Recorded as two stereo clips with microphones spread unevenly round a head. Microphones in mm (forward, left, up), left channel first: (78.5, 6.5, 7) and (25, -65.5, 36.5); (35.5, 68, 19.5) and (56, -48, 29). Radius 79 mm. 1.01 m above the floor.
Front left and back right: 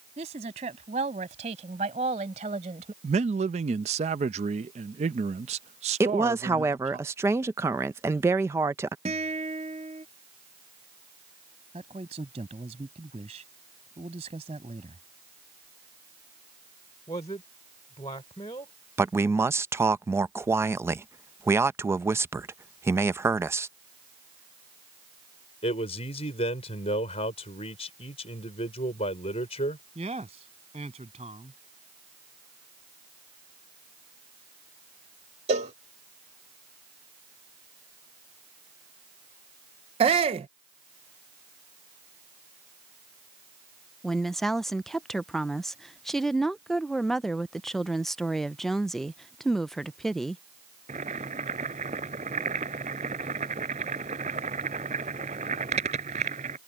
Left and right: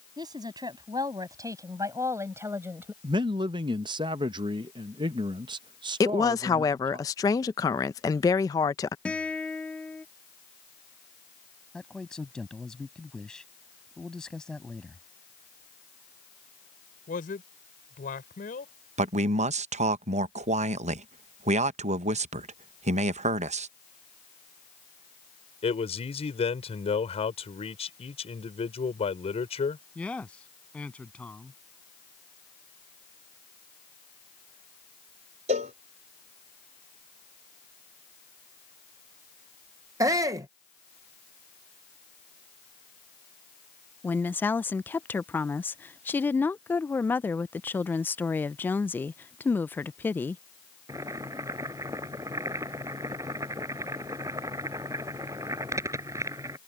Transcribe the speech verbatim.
This is a trip well worth taking by all intelligent men living in savagery and ignorance. It was, however, a strange occurrence and very hard to... Not quite so gentle as we could wish, but we'll discuss that later. Was it blackmail? But we must talk more quietly. We ought to have whispered. He may have heard us. It was easy then to know how to reach each individual by literature? Yes, answered Tom. Hey! When Miss Allison kept her promise, she did not go to her mother with the children's story of Jonesy to move her to pity.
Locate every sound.
0.2 s a woman speaking: 145° right; by 2.9 s 155° right
3.0 s a man speaking: 140° right
6.0 s a woman speaking: 155° left
9.1 s a guitar: 175° right
11.7 s a man speaking: 175° right
17.1 s a man speaking: 115° left
19.0 s a man speaking: 60° right
25.6 s a man speaking: 65° left
29.9 s a man speaking: 175° right
35.5 s a cowbell: 125° right
40.0 s a shout: 145° right
44.0 s a woman speaking: 70° left
50.9 s boiling: 155° right